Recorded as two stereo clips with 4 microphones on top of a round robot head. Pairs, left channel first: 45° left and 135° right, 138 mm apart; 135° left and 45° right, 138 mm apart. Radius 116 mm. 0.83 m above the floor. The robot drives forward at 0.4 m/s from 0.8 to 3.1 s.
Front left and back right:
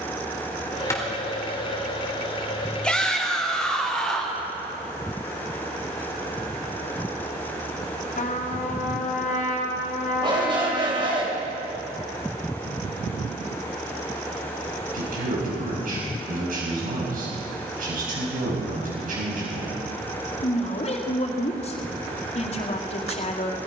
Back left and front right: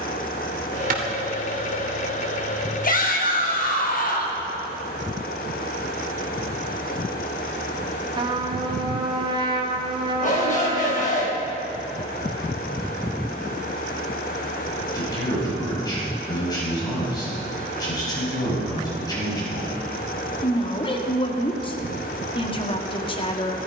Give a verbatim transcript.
Computer bridge, and then she was honest. She's too young not to be changing yet. No, it wouldn't, interrupted Chatter.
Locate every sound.
0.9 s a clap: 25° right, 2.5 m; by 1.0 s 30° right, 2.5 m
2.8 s a shout: 125° left, 3 m; by 4.4 s 130° left, 3 m
8.2 s a trumpet: 15° left, 1.8 m
10.2 s a shout: 165° left, 4.5 m
14.9 s a man speaking: 160° right, 5.5 m
20.4 s a woman speaking: 85° left, 1.9 m